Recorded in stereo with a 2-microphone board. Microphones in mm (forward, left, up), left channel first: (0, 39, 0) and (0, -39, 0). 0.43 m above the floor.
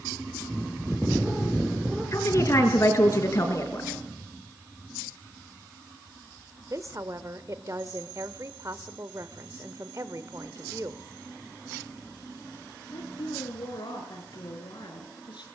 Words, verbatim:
How many times have I told you to tell me at once? This, however, it does in every possible reference and from every point of view. That feeling wore off after a while.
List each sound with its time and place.
0.5 s a bird: 10° right (ahead or behind), 4.5 m
2.1 s a woman speaking: 40° left (ahead or behind), 6 m
6.7 s a woman speaking: 40° right (ahead or behind), 1.6 m
12.9 s a woman speaking: 65° left (ahead or behind), 6 m